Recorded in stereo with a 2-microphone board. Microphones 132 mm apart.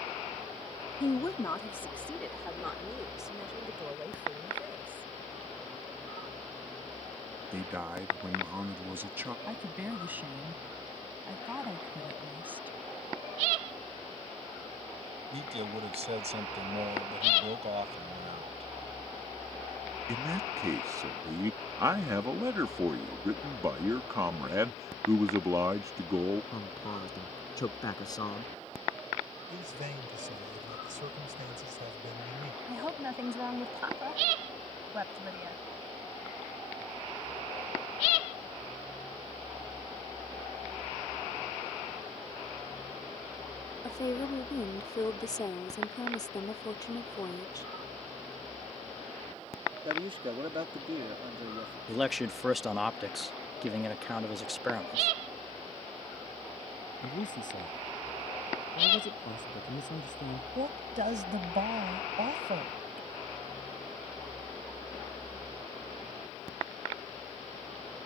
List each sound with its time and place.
1.0 s a woman speaking: 35° left (ahead or behind); by 5.1 s 15° right (ahead or behind)
7.5 s a man speaking: 15° right (ahead or behind)
9.5 s a woman speaking: 15° right (ahead or behind)
15.3 s a man speaking: 55° right (ahead or behind)
20.1 s a man speaking: 25° right (ahead or behind)
26.5 s a man speaking: 30° left (ahead or behind)
29.5 s a man speaking: 75° right (ahead or behind)
32.7 s a woman speaking: 20° right (ahead or behind)
43.8 s a woman speaking: 30° left (ahead or behind)
49.9 s a man speaking: 40° right (ahead or behind)
51.9 s a man speaking: centre (ahead or behind)
57.0 s a man speaking: 75° left (ahead or behind)
60.5 s a woman speaking: 80° right